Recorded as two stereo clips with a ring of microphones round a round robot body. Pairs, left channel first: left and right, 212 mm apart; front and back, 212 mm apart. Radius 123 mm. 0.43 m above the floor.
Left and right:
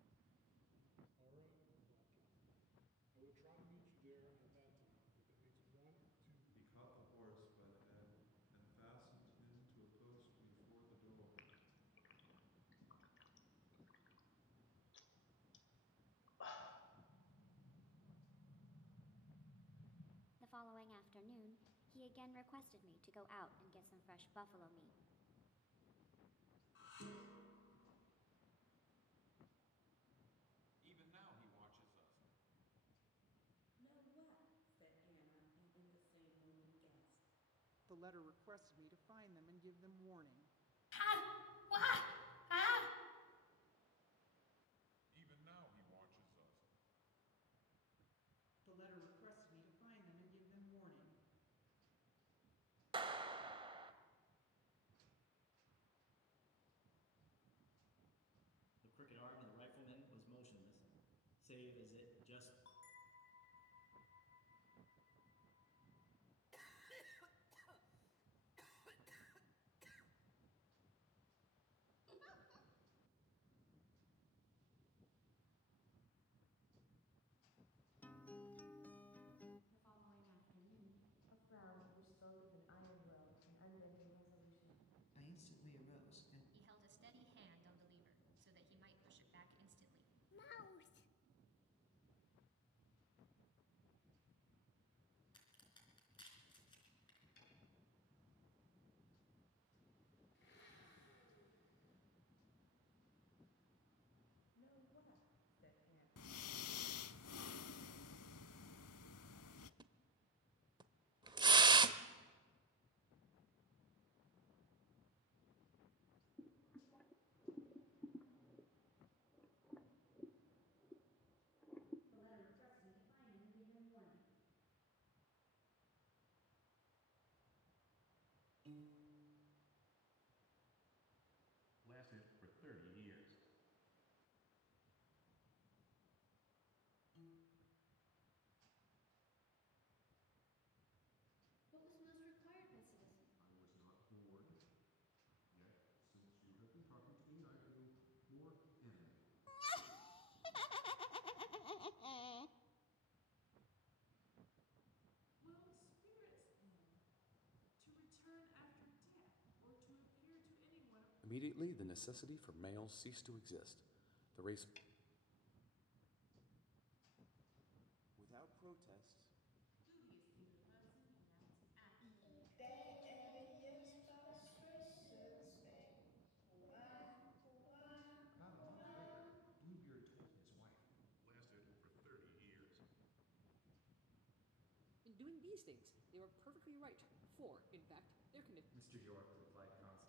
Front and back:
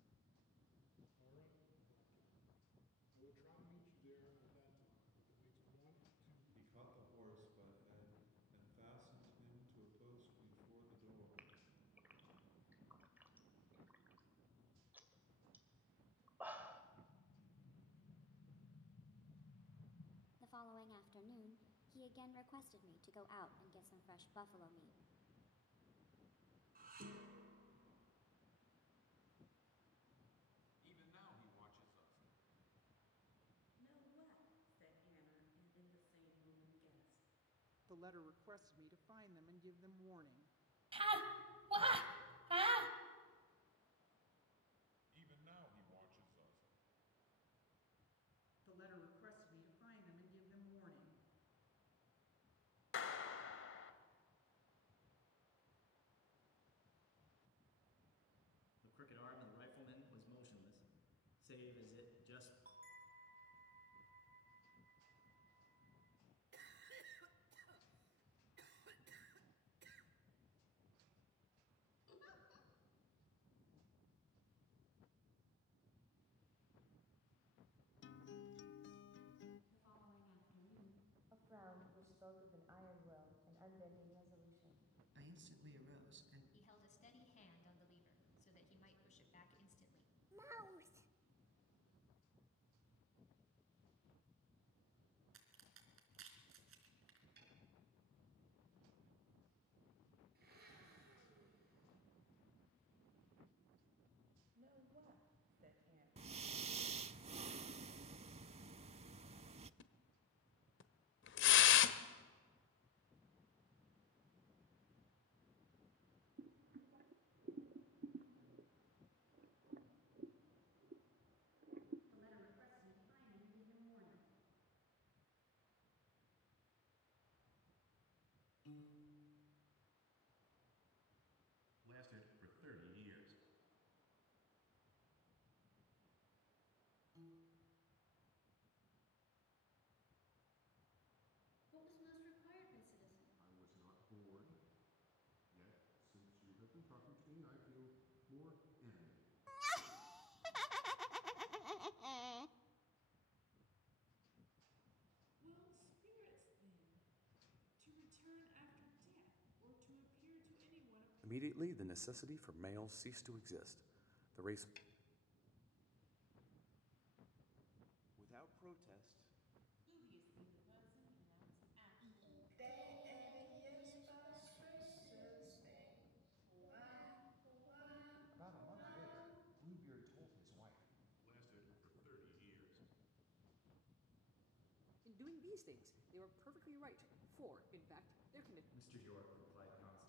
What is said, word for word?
All right. So we'll try to meet you there at that time. It's one, two. He caught the horse by the head and fastened him to a post before the door. The following afternoon, he again requested me to go out and get some fresh buffalo meat. Even now he watches us. No what? Said Anna, in the same mood gasped. The letter requested me to find them and give them warning. Even now he watches us. The letter requested me to find them and give them warning. The crooked arm of the rifleman was motionless, save as it just... which spoke of an iron will and unbending resolution. I instantly arose and... He held a steady hand on the lever, so that he might push it back instantly. Mouse! No what? Said Anna. Lasted for thirty years. What was most required, my citizen? I was not bored. Yet, since you have been talking to me, I feel more envy. Will spirits, then, to return after death, or to appear to anyone? Immediately, the necessity for males ceased to exist. The race... Without protest... Dubiously, the person announced action. About a month later, Bluebeard told his wife. Lasted for thirty years. In doing these things, they were perfectly right, for, in fact, they're connected. Mister York replied constantly.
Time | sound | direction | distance
1.2 | a man speaking | 25° right | 8.5 m
6.5 | a man speaking | 125° left | 7 m
11.4 | a gasp | 100° left | 2.5 m
17.1 | an explosion | 35° left | 1.4 m
20.4 | a woman speaking | 15° left | 1.2 m
26.8 | dishes clattering | 130° left | 3.5 m
30.8 | a man speaking | 35° right | 5 m
33.8 | a woman speaking | 25° left | 8.5 m
37.9 | a woman speaking | 135° right | 0.8 m
40.9 | a scream | 115° left | 2.5 m
45.1 | a man speaking | 130° right | 2.5 m
48.6 | a woman speaking | 30° left | 7 m
52.9 | a clap | 25° right | 1.9 m
58.8 | a man speaking | 30° left | 4.5 m
62.6 | a bell | 135° left | 2.5 m
66.5 | a cough | straight behind | 1.7 m
72.1 | a giggle | 5° left | 3.5 m
78.0 | a guitar | 10° left | 0.6 m
79.7 | a woman speaking | 10° left | 6 m
81.3 | a woman speaking | 105° left | 3 m
85.2 | a man speaking | 150° left | 3 m
86.5 | a woman speaking | 60° right | 3.5 m
90.3 | a child speaking | 105° left | 1.2 m
95.3 | a crack | 160° left | 4 m
97.4 | a snare drum | 140° left | 7 m
100.3 | a blender | 135° left | 6 m
104.5 | a woman speaking | 135° left | 2 m
106.2 | breathing | 120° left | 0.5 m
109.8 | a splash | 25° right | 1.2 m
116.4 | boiling | 170° left | 0.9 m
122.1 | a woman speaking | 160° left | 7 m
128.7 | a piano | 25° right | 7 m
131.8 | a man speaking | 175° left | 2.5 m
137.2 | a piano | 105° left | 3 m
141.7 | a woman speaking | 35° left | 8 m
143.4 | a man speaking | 100° left | 4.5 m
149.5 | laughter | 95° left | 0.8 m
155.4 | a woman speaking | 125° left | 4 m
161.2 | a man speaking | 120° left | 0.9 m
164.8 | a snare drum | 40° left | 1.3 m
168.2 | a man speaking | 105° right | 1.1 m
169.9 | a woman speaking | 120° left | 4 m
172.0 | singing | 150° left | 3.5 m
178.3 | a man speaking | 110° left | 3 m
181.2 | a man speaking | 60° right | 5 m
185.1 | a man speaking | 120° right | 0.9 m
188.7 | a man speaking | 10° right | 6 m